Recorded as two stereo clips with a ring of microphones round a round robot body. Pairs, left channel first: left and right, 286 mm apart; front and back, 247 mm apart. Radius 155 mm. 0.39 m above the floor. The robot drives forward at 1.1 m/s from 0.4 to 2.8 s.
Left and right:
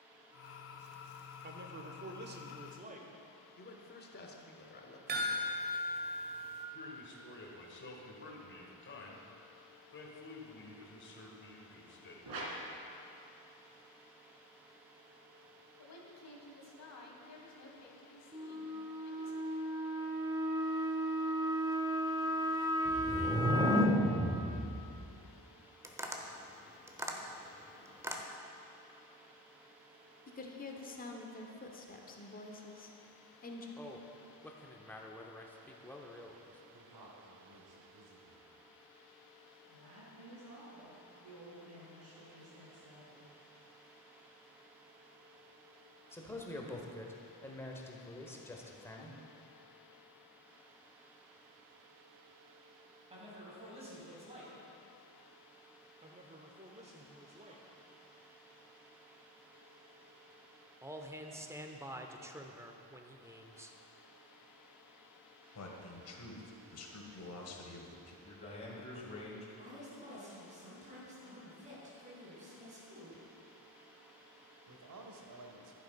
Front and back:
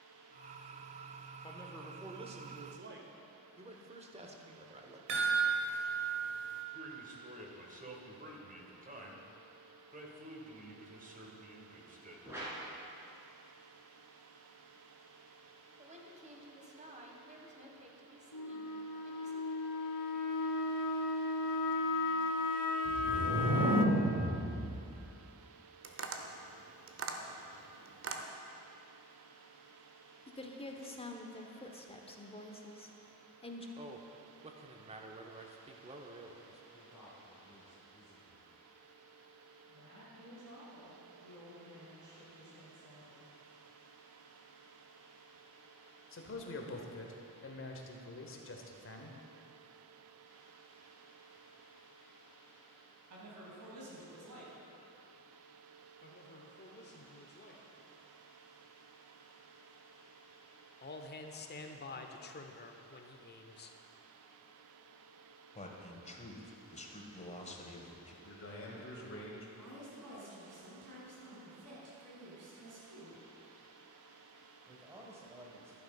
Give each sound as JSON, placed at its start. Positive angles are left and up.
{"t": 1.4, "sound": "a man speaking", "azimuth_deg": -60, "distance_m": 1.2}
{"t": 3.6, "sound": "a man speaking", "azimuth_deg": 125, "distance_m": 1.5}
{"t": 5.1, "sound": "a chime", "azimuth_deg": -145, "distance_m": 1.9}
{"t": 6.7, "sound": "a man speaking", "azimuth_deg": 130, "distance_m": 2.0}
{"t": 12.2, "sound": "a whoosh", "azimuth_deg": -100, "distance_m": 2.0}
{"t": 15.8, "sound": "a woman speaking", "azimuth_deg": 120, "distance_m": 2.5}
{"t": 18.3, "sound": "a flute", "azimuth_deg": -10, "distance_m": 0.6}
{"t": 22.9, "sound": "a whoosh", "azimuth_deg": -170, "distance_m": 1.5}
{"t": 25.8, "sound": "tapping", "azimuth_deg": -170, "distance_m": 0.9}
{"t": 30.3, "sound": "a woman speaking", "azimuth_deg": 50, "distance_m": 1.3}
{"t": 33.8, "sound": "a man speaking", "azimuth_deg": 165, "distance_m": 1.1}
{"t": 36.7, "sound": "a man speaking", "azimuth_deg": -100, "distance_m": 3.5}
{"t": 39.7, "sound": "a woman speaking", "azimuth_deg": -130, "distance_m": 5.0}
{"t": 46.1, "sound": "a man speaking", "azimuth_deg": 10, "distance_m": 1.5}
{"t": 53.1, "sound": "a man speaking", "azimuth_deg": -160, "distance_m": 3.5}
{"t": 56.0, "sound": "a man speaking", "azimuth_deg": -30, "distance_m": 1.1}
{"t": 60.8, "sound": "a man speaking", "azimuth_deg": -15, "distance_m": 0.9}
{"t": 65.5, "sound": "a man speaking", "azimuth_deg": 60, "distance_m": 1.9}
{"t": 68.2, "sound": "a man speaking", "azimuth_deg": 20, "distance_m": 2.0}
{"t": 69.6, "sound": "a woman speaking", "azimuth_deg": -155, "distance_m": 4.5}
{"t": 74.7, "sound": "a man speaking", "azimuth_deg": -100, "distance_m": 1.8}